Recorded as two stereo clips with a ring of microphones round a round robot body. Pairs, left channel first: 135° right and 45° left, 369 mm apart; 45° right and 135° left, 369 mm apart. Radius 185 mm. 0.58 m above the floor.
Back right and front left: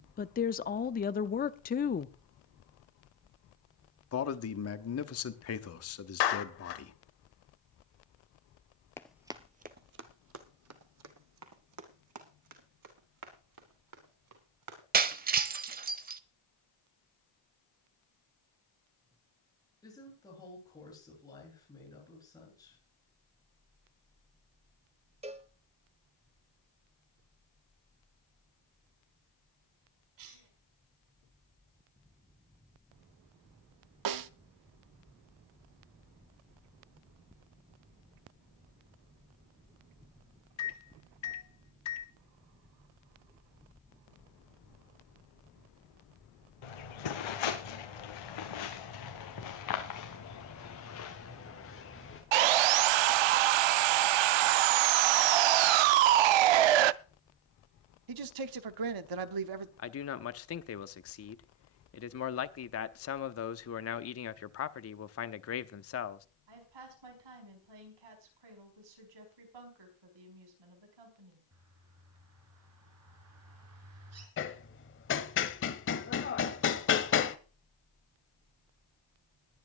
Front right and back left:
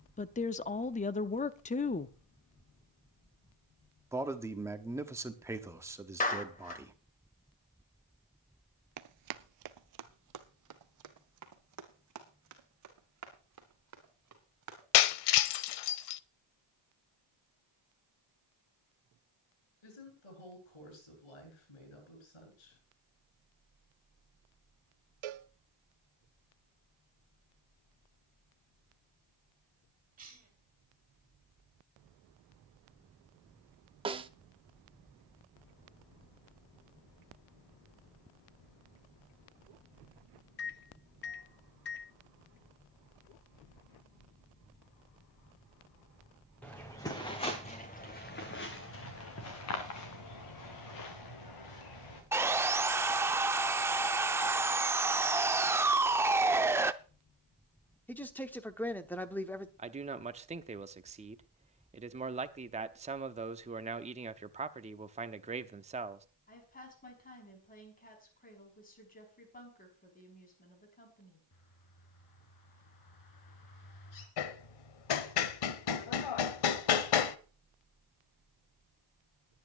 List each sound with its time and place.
0.2 s a woman speaking: 95° right, 0.6 m
4.1 s a man speaking: 145° right, 1.2 m
6.2 s a clap: 115° right, 1.7 m
9.0 s running footsteps: 145° left, 0.7 m; by 14.8 s 85° left, 4.5 m
14.9 s breaking glass: 20° right, 0.7 m
19.8 s a woman speaking: 55° right, 7.5 m
25.2 s a cowbell: 120° left, 0.8 m
30.2 s a cough: 65° left, 8 m
34.0 s a snare drum: 60° left, 0.7 m
40.6 s a microwave: 100° right, 0.6 m
46.6 s footsteps: 130° right, 2.5 m; by 52.2 s 75° right, 4 m
52.3 s sawing: 50° left, 0.6 m
58.1 s a man speaking: 40° left, 1.1 m
59.8 s a man speaking: 160° right, 0.8 m
66.5 s a woman speaking: 25° left, 5.5 m
71.5 s a bird: 5° right, 3.5 m
74.4 s hammering: 75° right, 1.1 m